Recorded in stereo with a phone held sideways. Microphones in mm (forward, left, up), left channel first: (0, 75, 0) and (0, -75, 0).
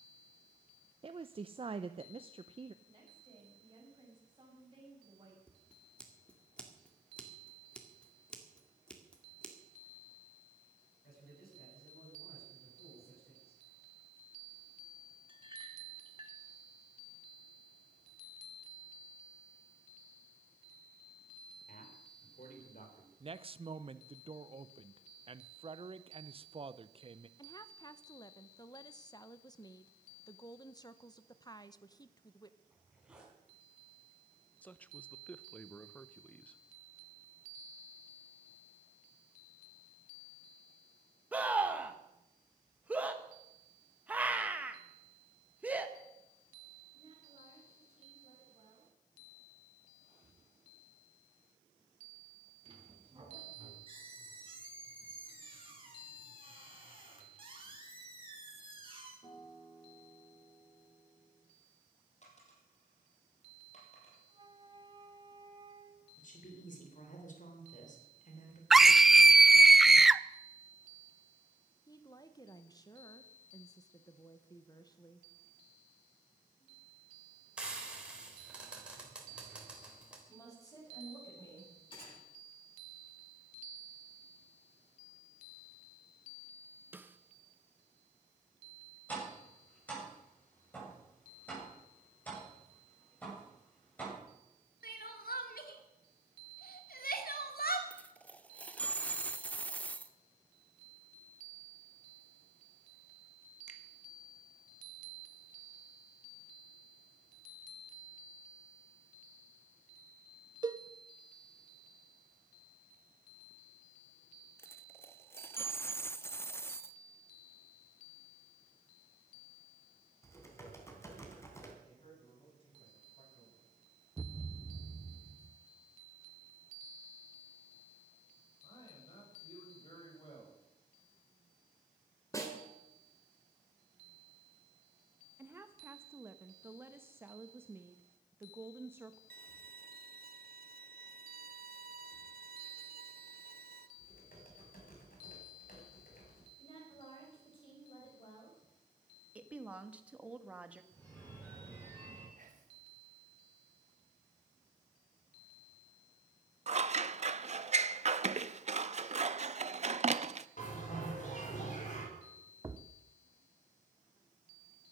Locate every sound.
1.0 s a woman speaking: 40° right (ahead or behind), 0.5 m
2.8 s a woman speaking: 30° right (ahead or behind), 6.5 m
5.5 s scissors: 5° left (ahead or behind), 2 m
11.0 s a man speaking: 90° left, 8 m
15.3 s a clink: 35° right (ahead or behind), 1.5 m
21.7 s a man speaking: 65° left (ahead or behind), 4 m
23.2 s a man speaking: 40° right (ahead or behind), 0.6 m
27.4 s a woman speaking: 25° left (ahead or behind), 0.8 m
32.7 s a zipper: 5° right (ahead or behind), 4 m
34.6 s a man speaking: 10° left (ahead or behind), 0.8 m
41.3 s a scream: 10° right (ahead or behind), 1.5 m
46.9 s a woman speaking: 50° left (ahead or behind), 8 m
52.6 s a squeak: 35° right (ahead or behind), 4.5 m
59.2 s a guitar: 30° left (ahead or behind), 3 m
62.2 s a dropped coin: 50° left (ahead or behind), 5 m
64.3 s a flute: 30° right (ahead or behind), 2 m
66.2 s a woman speaking: 60° left (ahead or behind), 3 m
68.7 s a scream: centre (ahead or behind), 0.7 m
71.9 s a woman speaking: 25° left (ahead or behind), 1.0 m
77.6 s frying: 5° right (ahead or behind), 3.5 m
80.3 s a woman speaking: 25° left (ahead or behind), 7 m
81.9 s a gunshot: 35° left (ahead or behind), 9.5 m
86.9 s a snare drum: 10° right (ahead or behind), 0.9 m
89.1 s tapping: 10° left (ahead or behind), 7 m
94.8 s crying: 85° left, 1.8 m
97.9 s a dropped coin: 10° left (ahead or behind), 0.8 m
103.7 s a finger snap: 55° left (ahead or behind), 1.3 m
110.6 s a cowbell: 30° right (ahead or behind), 0.6 m
114.6 s a dropped coin: 15° left (ahead or behind), 0.5 m
120.2 s typing on a keyboard: 20° left (ahead or behind), 3 m
121.8 s a man speaking: 35° left (ahead or behind), 7.5 m
124.2 s a thud: 10° right (ahead or behind), 0.7 m
128.6 s a man speaking: 35° left (ahead or behind), 6.5 m
132.3 s a snare drum: 20° left (ahead or behind), 3 m
135.4 s a woman speaking: 15° right (ahead or behind), 0.8 m
139.3 s a violin: 75° right (ahead or behind), 0.7 m
144.0 s typing on a keyboard: 70° left (ahead or behind), 5 m
146.6 s a woman speaking: 35° left (ahead or behind), 6 m
149.3 s a woman speaking: 10° right (ahead or behind), 1.3 m
150.9 s a phone ringing: 15° left (ahead or behind), 7.5 m
152.4 s whispering: 60° right (ahead or behind), 4 m
156.7 s scissors: 50° right (ahead or behind), 0.6 m
160.6 s a bell: 55° left (ahead or behind), 4 m
162.6 s a thud: 20° right (ahead or behind), 0.7 m